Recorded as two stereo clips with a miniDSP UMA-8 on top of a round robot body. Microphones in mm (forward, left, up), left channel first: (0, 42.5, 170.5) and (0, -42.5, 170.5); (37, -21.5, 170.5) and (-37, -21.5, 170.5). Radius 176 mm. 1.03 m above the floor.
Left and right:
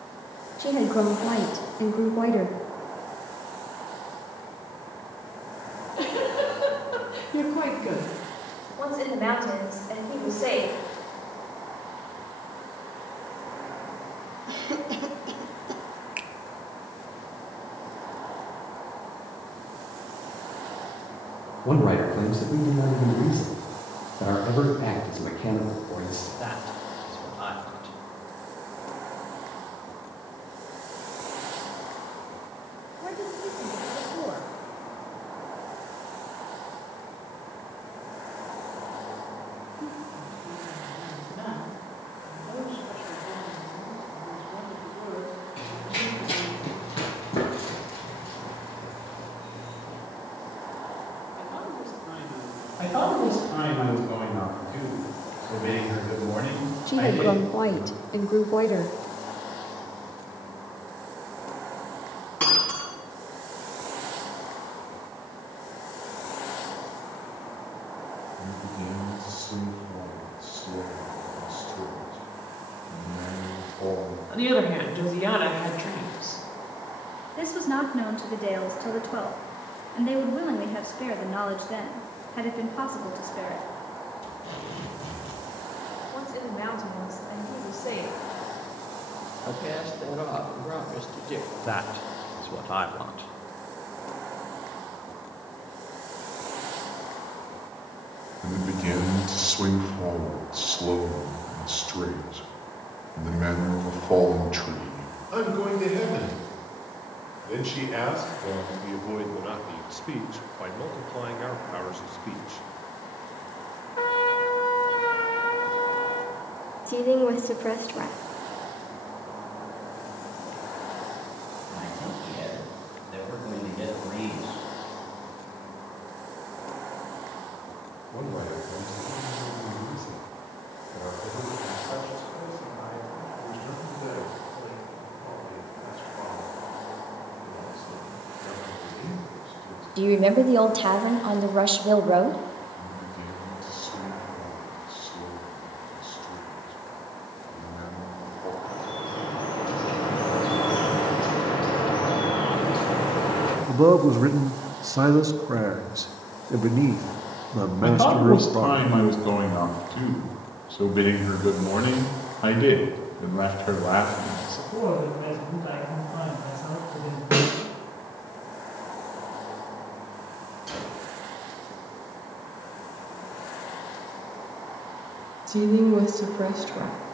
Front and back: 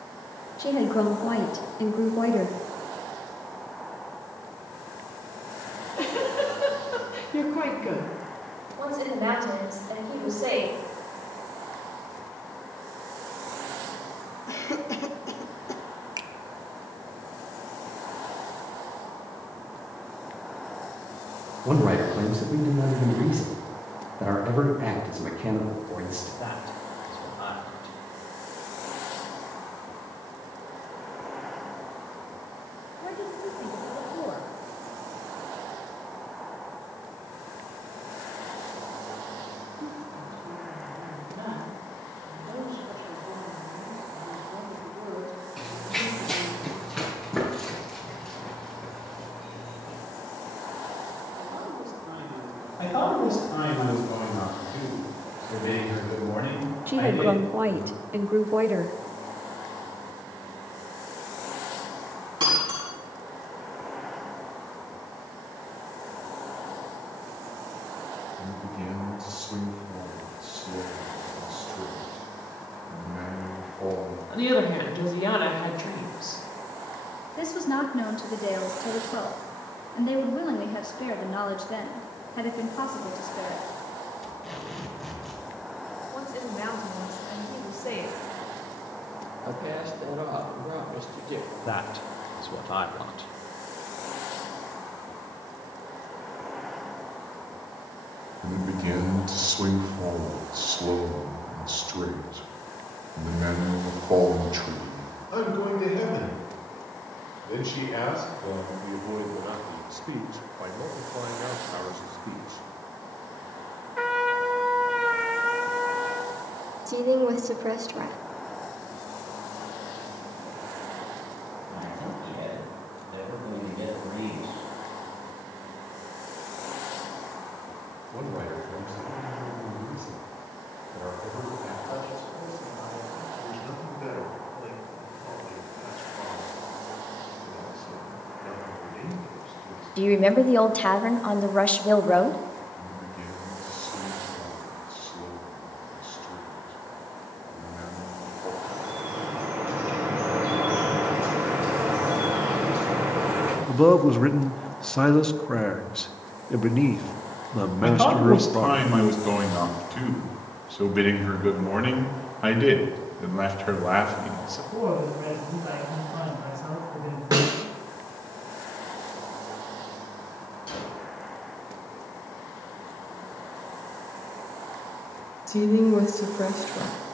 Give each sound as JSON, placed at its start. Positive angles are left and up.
{"t": 0.6, "sound": "a woman speaking", "azimuth_deg": 35, "distance_m": 1.7}
{"t": 5.7, "sound": "a giggle", "azimuth_deg": 55, "distance_m": 1.8}
{"t": 8.8, "sound": "a woman speaking", "azimuth_deg": 160, "distance_m": 6.0}
{"t": 14.5, "sound": "a cough", "azimuth_deg": -50, "distance_m": 0.9}
{"t": 16.2, "sound": "a finger snap", "azimuth_deg": -165, "distance_m": 0.7}
{"t": 21.6, "sound": "a man speaking", "azimuth_deg": 115, "distance_m": 1.5}
{"t": 26.4, "sound": "a man speaking", "azimuth_deg": 5, "distance_m": 2.5}
{"t": 33.0, "sound": "a woman speaking", "azimuth_deg": 5, "distance_m": 1.1}
{"t": 39.8, "sound": "a woman speaking", "azimuth_deg": 165, "distance_m": 4.0}
{"t": 45.6, "sound": "running footsteps", "azimuth_deg": 85, "distance_m": 2.5}
{"t": 51.4, "sound": "a man speaking", "azimuth_deg": 165, "distance_m": 4.0}
{"t": 52.8, "sound": "a man speaking", "azimuth_deg": 25, "distance_m": 6.0}
{"t": 56.9, "sound": "a woman speaking", "azimuth_deg": 125, "distance_m": 0.9}
{"t": 62.4, "sound": "breaking glass", "azimuth_deg": 160, "distance_m": 4.5}
{"t": 68.4, "sound": "a man speaking", "azimuth_deg": 100, "distance_m": 6.5}
{"t": 74.3, "sound": "a woman speaking", "azimuth_deg": 20, "distance_m": 2.5}
{"t": 77.4, "sound": "a woman speaking", "azimuth_deg": 15, "distance_m": 2.0}
{"t": 84.2, "sound": "tape being pulled", "azimuth_deg": 85, "distance_m": 3.0}
{"t": 86.1, "sound": "a woman speaking", "azimuth_deg": 45, "distance_m": 1.2}
{"t": 89.4, "sound": "a woman speaking", "azimuth_deg": 170, "distance_m": 2.0}
{"t": 91.7, "sound": "a man speaking", "azimuth_deg": 20, "distance_m": 0.6}
{"t": 98.4, "sound": "a man speaking", "azimuth_deg": -170, "distance_m": 1.9}
{"t": 105.3, "sound": "a man speaking", "azimuth_deg": 0, "distance_m": 4.5}
{"t": 108.8, "sound": "a man speaking", "azimuth_deg": -175, "distance_m": 1.2}
{"t": 114.0, "sound": "a trumpet", "azimuth_deg": 95, "distance_m": 1.0}
{"t": 116.9, "sound": "a woman speaking", "azimuth_deg": 155, "distance_m": 1.0}
{"t": 121.7, "sound": "a man speaking", "azimuth_deg": 175, "distance_m": 4.5}
{"t": 128.1, "sound": "a man speaking", "azimuth_deg": 120, "distance_m": 4.0}
{"t": 131.8, "sound": "a man speaking", "azimuth_deg": 35, "distance_m": 5.0}
{"t": 133.4, "sound": "a man speaking", "azimuth_deg": 80, "distance_m": 6.0}
{"t": 140.0, "sound": "a woman speaking", "azimuth_deg": -75, "distance_m": 0.7}
{"t": 142.8, "sound": "a man speaking", "azimuth_deg": 65, "distance_m": 1.9}
{"t": 148.6, "sound": "dripping", "azimuth_deg": 120, "distance_m": 1.7}
{"t": 153.7, "sound": "a man speaking", "azimuth_deg": -80, "distance_m": 0.9}
{"t": 157.8, "sound": "a man speaking", "azimuth_deg": 90, "distance_m": 1.7}
{"t": 164.7, "sound": "a woman speaking", "azimuth_deg": 135, "distance_m": 6.5}
{"t": 167.3, "sound": "a snare drum", "azimuth_deg": -155, "distance_m": 1.5}
{"t": 170.7, "sound": "a gunshot", "azimuth_deg": 0, "distance_m": 1.2}
{"t": 175.5, "sound": "a woman speaking", "azimuth_deg": -50, "distance_m": 1.3}